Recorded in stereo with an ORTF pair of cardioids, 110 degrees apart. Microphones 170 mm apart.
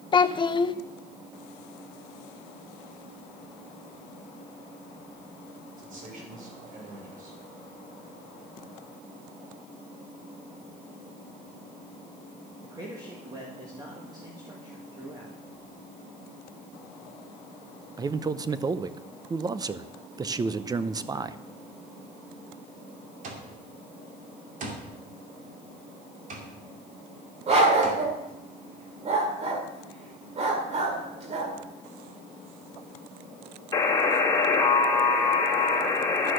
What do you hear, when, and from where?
0.1 s a child speaking: 30° left, 0.7 m
5.8 s a man speaking: 55° right, 5.5 m
12.6 s a man speaking: 25° right, 1.9 m
18.0 s a man speaking: 25° right, 0.6 m
23.2 s an alarm clock: 50° right, 2.5 m
27.5 s a dog barking: 40° right, 2 m
33.7 s a buzzer: 25° left, 4 m